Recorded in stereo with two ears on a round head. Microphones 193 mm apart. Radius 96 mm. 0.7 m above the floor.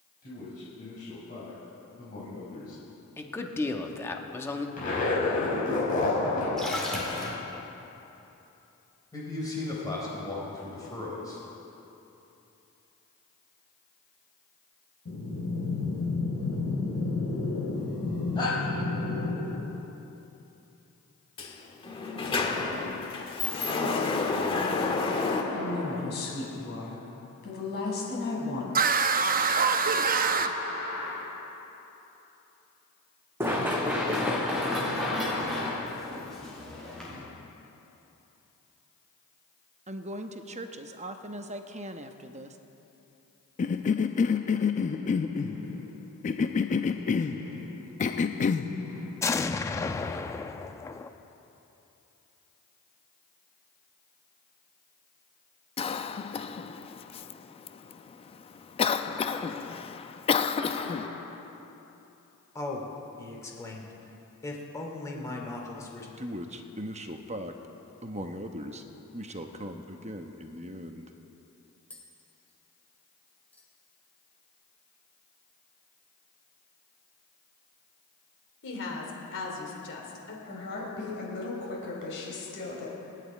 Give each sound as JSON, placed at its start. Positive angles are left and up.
{"t": 0.2, "sound": "a man speaking", "side_deg": 40, "distance_m": 4.0}
{"t": 3.2, "sound": "a man speaking", "side_deg": 10, "distance_m": 1.1}
{"t": 4.8, "sound": "a zipper", "side_deg": 40, "distance_m": 5.0}
{"t": 6.6, "sound": "a splash", "side_deg": 0, "distance_m": 2.5}
{"t": 9.1, "sound": "a man speaking", "side_deg": 15, "distance_m": 3.5}
{"t": 15.1, "sound": "breathing", "side_deg": 60, "distance_m": 3.0}
{"t": 18.4, "sound": "a shout", "side_deg": 20, "distance_m": 4.5}
{"t": 21.4, "sound": "a sliding door", "side_deg": 25, "distance_m": 1.3}
{"t": 25.5, "sound": "a woman speaking", "side_deg": 45, "distance_m": 5.0}
{"t": 28.8, "sound": "a scream", "side_deg": -40, "distance_m": 0.7}
{"t": 33.4, "sound": "running footsteps", "side_deg": -10, "distance_m": 2.0}
{"t": 39.9, "sound": "a woman speaking", "side_deg": -30, "distance_m": 0.7}
{"t": 43.6, "sound": "a cough", "side_deg": 35, "distance_m": 0.5}
{"t": 49.2, "sound": "an explosion", "side_deg": 15, "distance_m": 0.5}
{"t": 55.8, "sound": "a cough", "side_deg": 25, "distance_m": 0.6}
{"t": 62.5, "sound": "a man speaking", "side_deg": 15, "distance_m": 2.5}
{"t": 66.2, "sound": "a man speaking", "side_deg": -30, "distance_m": 0.8}
{"t": 71.9, "sound": "tapping", "side_deg": 5, "distance_m": 1.9}
{"t": 78.6, "sound": "a woman speaking", "side_deg": 60, "distance_m": 3.0}
{"t": 80.5, "sound": "a woman speaking", "side_deg": 55, "distance_m": 4.0}